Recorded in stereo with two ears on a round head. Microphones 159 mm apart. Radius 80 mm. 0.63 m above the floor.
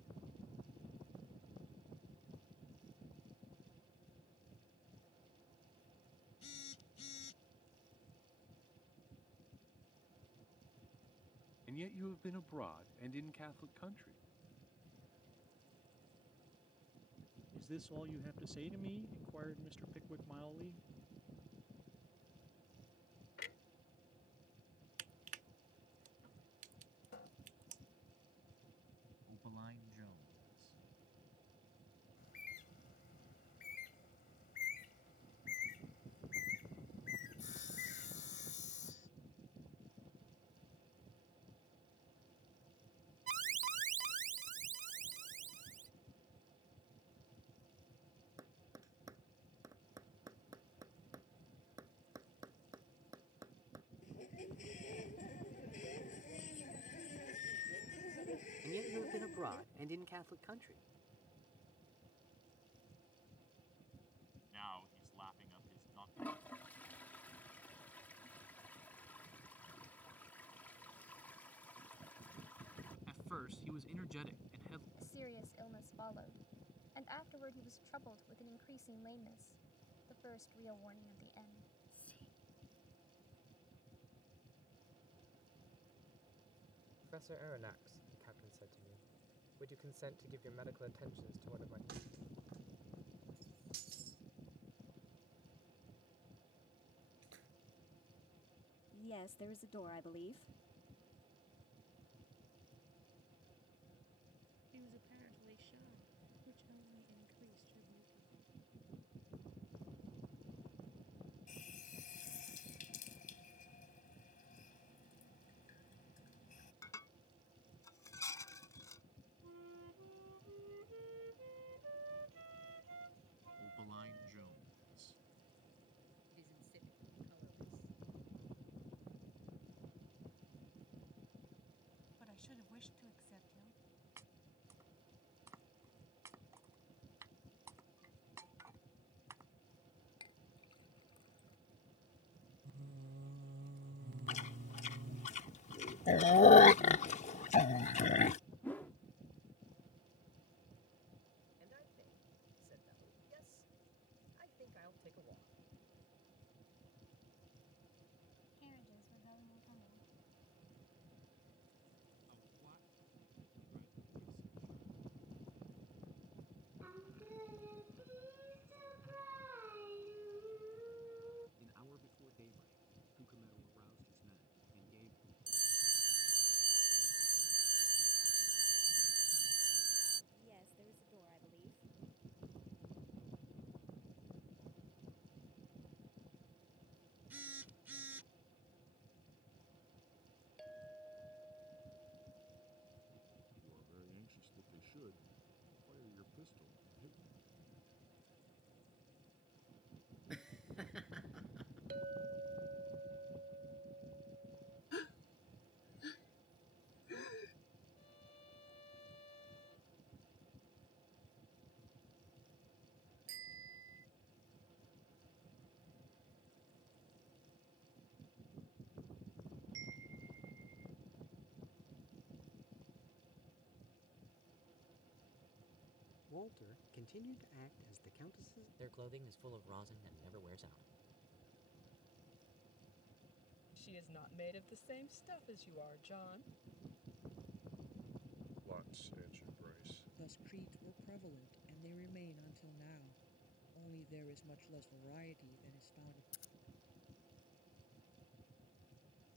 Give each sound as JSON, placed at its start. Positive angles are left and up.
{"t": 6.4, "sound": "a phone buzzing", "side_deg": 35}
{"t": 11.7, "sound": "a man speaking", "side_deg": 10}
{"t": 17.5, "sound": "a man speaking", "side_deg": -5}
{"t": 23.4, "sound": "a clunk", "side_deg": 60}
{"t": 25.0, "sound": "crushing", "side_deg": -45}
{"t": 27.1, "sound": "a cupboard door", "side_deg": 60}
{"t": 29.3, "sound": "a man speaking", "side_deg": -75}
{"t": 32.2, "sound": "a bird", "side_deg": 50}
{"t": 37.4, "sound": "sawing", "side_deg": 45}
{"t": 43.3, "sound": "an alarm", "side_deg": -45}
{"t": 48.4, "sound": "tapping", "side_deg": -20}
{"t": 54.0, "sound": "a squeak", "side_deg": 40}
{"t": 58.6, "sound": "a man speaking", "side_deg": -15}
{"t": 64.5, "sound": "a man speaking", "side_deg": -5}
{"t": 66.2, "sound": "a toilet flushing", "side_deg": 10}
{"t": 73.1, "sound": "a man speaking", "side_deg": 0}
{"t": 75.0, "sound": "a woman speaking", "side_deg": 20}
{"t": 81.9, "sound": "whispering", "side_deg": 10}
{"t": 87.0, "sound": "a man speaking", "side_deg": -20}
{"t": 91.9, "sound": "keys jangling", "side_deg": -55}
{"t": 97.2, "sound": "a splash", "side_deg": -75}
{"t": 98.9, "sound": "a woman speaking", "side_deg": 30}
{"t": 104.7, "sound": "a woman speaking", "side_deg": -65}
{"t": 111.5, "sound": "a running tap", "side_deg": 50}
{"t": 116.8, "sound": "dishes clattering", "side_deg": 20}
{"t": 119.4, "sound": "a flute", "side_deg": -85}
{"t": 123.6, "sound": "a man speaking", "side_deg": -75}
{"t": 126.3, "sound": "a woman speaking", "side_deg": -70}
{"t": 132.2, "sound": "a woman speaking", "side_deg": 5}
{"t": 134.2, "sound": "chopping", "side_deg": -15}
{"t": 140.2, "sound": "a clink", "side_deg": 30}
{"t": 142.7, "sound": "singing", "side_deg": -70}
{"t": 144.3, "sound": "chewing", "side_deg": 40}
{"t": 148.6, "sound": "a whoosh", "side_deg": 10}
{"t": 151.6, "sound": "a man speaking", "side_deg": -50}
{"t": 158.6, "sound": "a woman speaking", "side_deg": 35}
{"t": 162.3, "sound": "a man speaking", "side_deg": -50}
{"t": 166.8, "sound": "singing", "side_deg": -10}
{"t": 171.6, "sound": "a man speaking", "side_deg": -15}
{"t": 175.5, "sound": "a bell", "side_deg": -30}
{"t": 180.3, "sound": "a woman speaking", "side_deg": -10}
{"t": 187.3, "sound": "a phone buzzing", "side_deg": -10}
{"t": 190.6, "sound": "a clink", "side_deg": 0}
{"t": 193.6, "sound": "a man speaking", "side_deg": -30}
{"t": 200.3, "sound": "laughter", "side_deg": -5}
{"t": 201.9, "sound": "a clink", "side_deg": -50}
{"t": 204.9, "sound": "a gasp", "side_deg": 65}
{"t": 208.0, "sound": "a violin", "side_deg": 40}
{"t": 213.3, "sound": "a bicycle bell", "side_deg": -85}
{"t": 219.7, "sound": "a chime", "side_deg": -80}
{"t": 226.3, "sound": "a man speaking", "side_deg": 55}
{"t": 228.8, "sound": "a man speaking", "side_deg": -30}
{"t": 233.8, "sound": "a woman speaking", "side_deg": 40}
{"t": 238.7, "sound": "a man speaking", "side_deg": -65}
{"t": 240.2, "sound": "a woman speaking", "side_deg": 55}
{"t": 246.3, "sound": "scissors", "side_deg": 80}